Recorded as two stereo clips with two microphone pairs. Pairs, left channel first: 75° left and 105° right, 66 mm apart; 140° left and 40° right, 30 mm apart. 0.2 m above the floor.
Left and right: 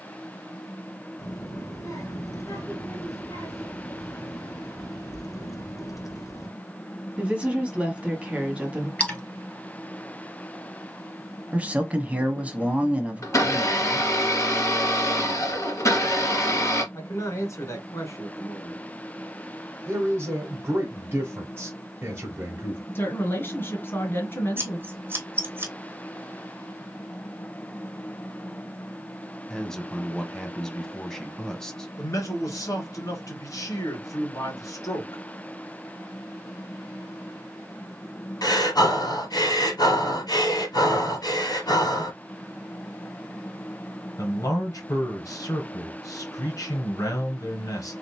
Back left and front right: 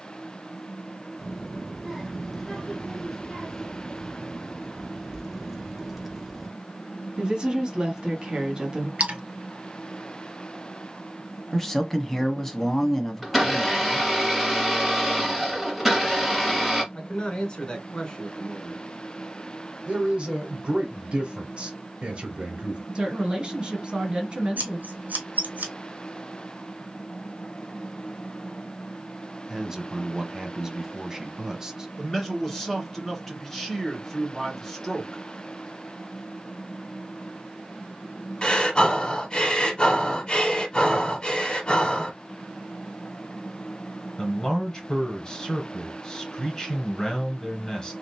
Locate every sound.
1.2 s a child speaking: 55° left, 1.7 m
7.2 s a woman speaking: 55° right, 1.3 m
9.0 s a splash: 5° left, 1.7 m
11.5 s a man speaking: 155° right, 1.0 m
13.2 s a blender: 50° left, 2 m
16.9 s a man speaking: 95° left, 1.6 m
19.9 s a man speaking: 70° right, 1.8 m
22.9 s a woman speaking: 20° left, 2.5 m
24.6 s scissors: 50° right, 1.2 m
29.5 s a man speaking: 5° left, 1.0 m
32.0 s a man speaking: 60° left, 2.0 m
38.4 s breathing: 85° left, 2 m
44.2 s a man speaking: 80° left, 2.5 m